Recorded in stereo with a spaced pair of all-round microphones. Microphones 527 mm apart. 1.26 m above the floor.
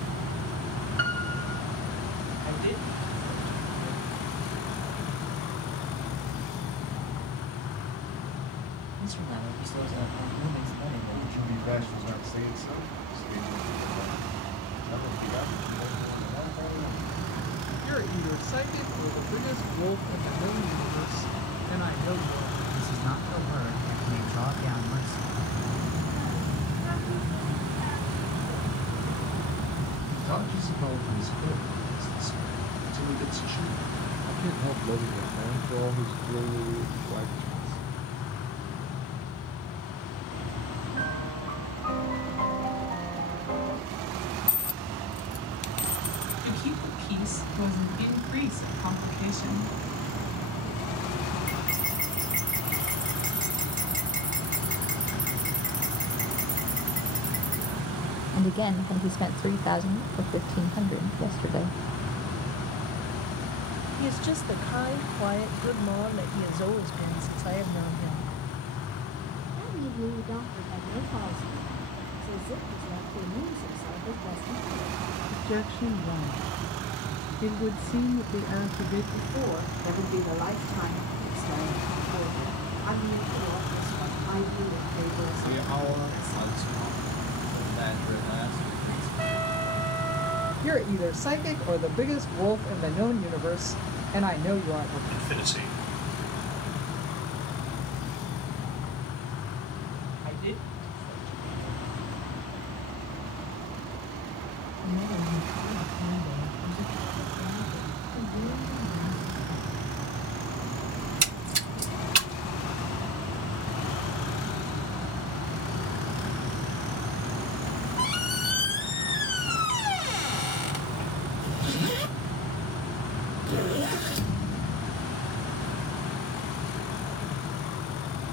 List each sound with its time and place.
1.0 s a piano: 25° right (ahead or behind), 0.9 m
2.4 s a woman speaking: 80° right, 4 m
9.0 s a man speaking: 80° right, 3 m
11.1 s a man speaking: 85° right, 3.5 m
17.8 s a woman speaking: 25° left (ahead or behind), 1.3 m
22.7 s a man speaking: 35° left (ahead or behind), 3.5 m
25.3 s a child speaking: 30° right (ahead or behind), 3.5 m
30.1 s a man speaking: 30° right (ahead or behind), 5 m
34.3 s a man speaking: 20° right (ahead or behind), 0.7 m
40.9 s a piano: 85° right, 1.7 m
44.5 s a dropped coin: 35° left (ahead or behind), 0.6 m
46.4 s a woman speaking: 45° right (ahead or behind), 4 m
51.5 s cutlery clinking: 15° right (ahead or behind), 1.3 m
58.3 s a woman speaking: 10° left (ahead or behind), 0.9 m
64.0 s a woman speaking: 70° left (ahead or behind), 0.8 m
69.6 s a woman speaking: 10° right (ahead or behind), 1.5 m
75.3 s a woman speaking: 20° left (ahead or behind), 0.6 m
79.1 s a woman speaking: 35° right (ahead or behind), 4 m
85.4 s a man speaking: 65° right (ahead or behind), 3.5 m
89.2 s a trumpet: 80° right, 4 m
90.6 s a woman speaking: 5° right (ahead or behind), 1.3 m
95.1 s a man speaking: 30° right (ahead or behind), 5 m
100.2 s a woman speaking: 65° right (ahead or behind), 5 m
104.8 s a woman speaking: 85° right, 4.5 m
111.0 s a splash: 70° right (ahead or behind), 0.9 m
117.7 s a squeak: 60° left (ahead or behind), 1.2 m
121.4 s a zipper: 20° right (ahead or behind), 2.5 m
124.2 s a thud: 15° left (ahead or behind), 1.2 m